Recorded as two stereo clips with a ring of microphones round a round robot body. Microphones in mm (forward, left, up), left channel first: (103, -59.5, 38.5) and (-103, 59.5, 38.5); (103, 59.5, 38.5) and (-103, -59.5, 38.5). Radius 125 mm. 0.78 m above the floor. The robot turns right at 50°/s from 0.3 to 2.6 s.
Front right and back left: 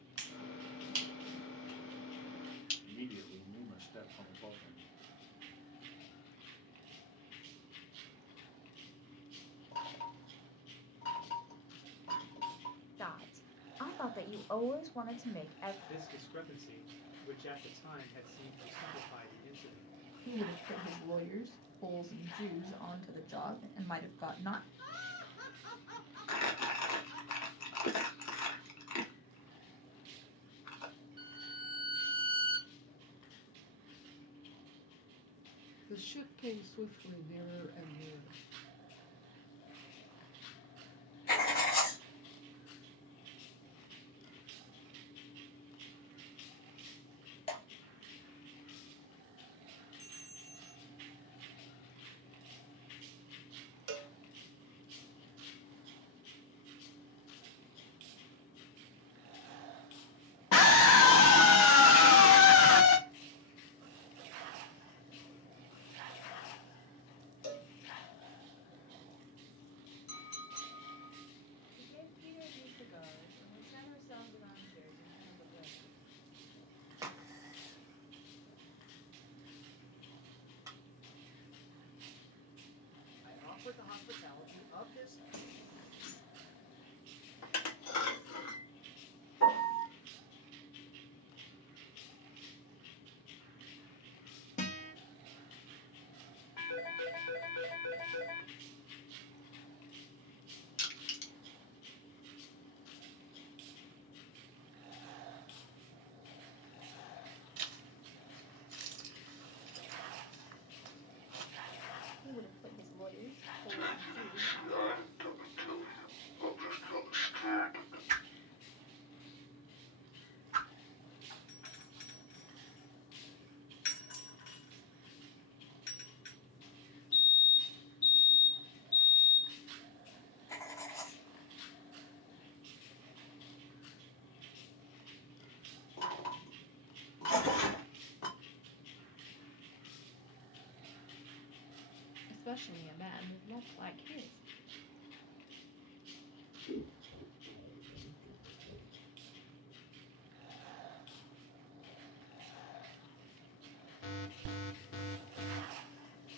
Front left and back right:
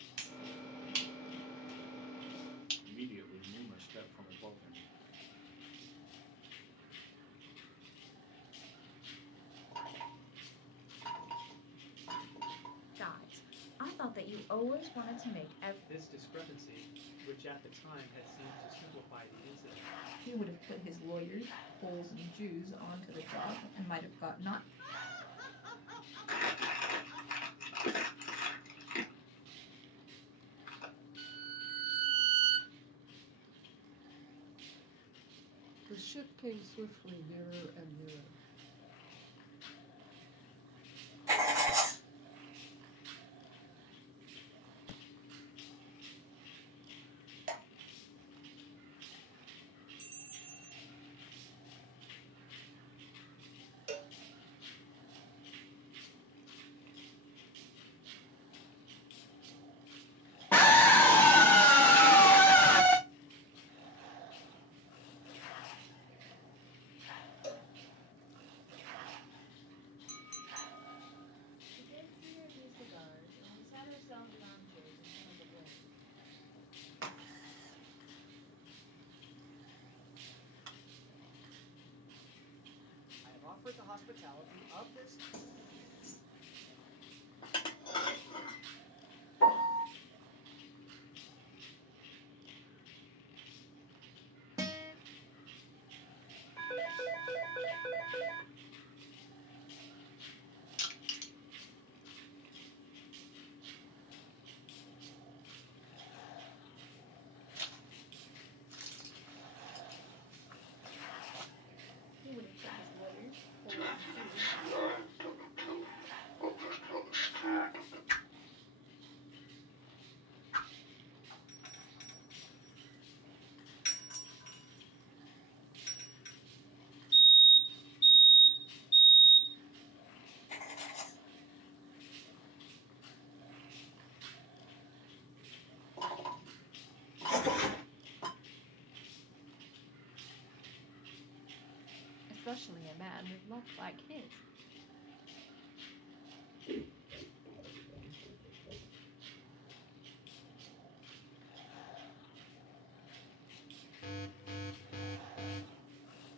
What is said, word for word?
Immediately, Numa stepped from above him. Guys, I thought that you always wanted to make every... This discrepancy, which at the time had seemed to simplify the incident. He would have put his lawyers, Poles and Jews onto the job and might have got not... The ship came swiftly nearer and nearer. Offered the hospitality of this. He would have put his lawyers, Poles and Jews. Yeah, I ain't gonna tell you. I'm just kinda scared of it. Especially a man with luck like his.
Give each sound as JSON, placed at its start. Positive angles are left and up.
{"t": 0.2, "sound": "a finger snap", "azimuth_deg": -170, "distance_m": 2.5}
{"t": 2.8, "sound": "a man speaking", "azimuth_deg": -70, "distance_m": 1.1}
{"t": 9.7, "sound": "knocking", "azimuth_deg": -55, "distance_m": 2.5}
{"t": 13.0, "sound": "a woman speaking", "azimuth_deg": 45, "distance_m": 0.7}
{"t": 15.8, "sound": "a man speaking", "azimuth_deg": -5, "distance_m": 0.8}
{"t": 20.2, "sound": "a woman speaking", "azimuth_deg": 35, "distance_m": 1.1}
{"t": 24.8, "sound": "laughter", "azimuth_deg": -5, "distance_m": 1.7}
{"t": 26.3, "sound": "crumpling", "azimuth_deg": -25, "distance_m": 1.1}
{"t": 31.2, "sound": "a violin", "azimuth_deg": -150, "distance_m": 1.2}
{"t": 35.9, "sound": "a woman speaking", "azimuth_deg": -80, "distance_m": 0.8}
{"t": 41.3, "sound": "writing", "azimuth_deg": -75, "distance_m": 1.3}
{"t": 47.5, "sound": "dripping", "azimuth_deg": -95, "distance_m": 0.8}
{"t": 50.0, "sound": "a bell", "azimuth_deg": -130, "distance_m": 0.6}
{"t": 53.9, "sound": "a cowbell", "azimuth_deg": 155, "distance_m": 0.5}
{"t": 60.5, "sound": "a scream", "azimuth_deg": -50, "distance_m": 1.0}
{"t": 67.4, "sound": "a cowbell", "azimuth_deg": -45, "distance_m": 1.9}
{"t": 70.1, "sound": "a clink", "azimuth_deg": -35, "distance_m": 2.0}
{"t": 71.8, "sound": "a woman speaking", "azimuth_deg": -85, "distance_m": 1.5}
{"t": 77.0, "sound": "a crack", "azimuth_deg": -135, "distance_m": 1.0}
{"t": 83.2, "sound": "a man speaking", "azimuth_deg": -75, "distance_m": 1.0}
{"t": 85.3, "sound": "keys jangling", "azimuth_deg": -35, "distance_m": 1.7}
{"t": 87.4, "sound": "dishes clattering", "azimuth_deg": -40, "distance_m": 0.8}
{"t": 89.4, "sound": "a piano", "azimuth_deg": -5, "distance_m": 1.7}
{"t": 94.6, "sound": "a guitar", "azimuth_deg": -80, "distance_m": 1.1}
{"t": 96.6, "sound": "a phone ringing", "azimuth_deg": -50, "distance_m": 2.0}
{"t": 100.8, "sound": "crushing", "azimuth_deg": -20, "distance_m": 1.5}
{"t": 107.6, "sound": "a zipper", "azimuth_deg": 130, "distance_m": 1.2}
{"t": 112.2, "sound": "a woman speaking", "azimuth_deg": -105, "distance_m": 0.9}
{"t": 113.7, "sound": "laughter", "azimuth_deg": -40, "distance_m": 2.0}
{"t": 118.1, "sound": "a whoosh", "azimuth_deg": 90, "distance_m": 0.5}
{"t": 121.3, "sound": "a doorbell", "azimuth_deg": -20, "distance_m": 2.5}
{"t": 127.1, "sound": "a fire alarm", "azimuth_deg": -20, "distance_m": 2.5}
{"t": 130.5, "sound": "writing", "azimuth_deg": 35, "distance_m": 0.5}
{"t": 136.0, "sound": "knocking", "azimuth_deg": -40, "distance_m": 1.9}
{"t": 137.3, "sound": "tearing paper", "azimuth_deg": -10, "distance_m": 2.0}
{"t": 142.3, "sound": "a woman speaking", "azimuth_deg": -65, "distance_m": 0.8}
{"t": 146.7, "sound": "scissors", "azimuth_deg": -50, "distance_m": 2.5}
{"t": 154.0, "sound": "an alarm", "azimuth_deg": -20, "distance_m": 0.9}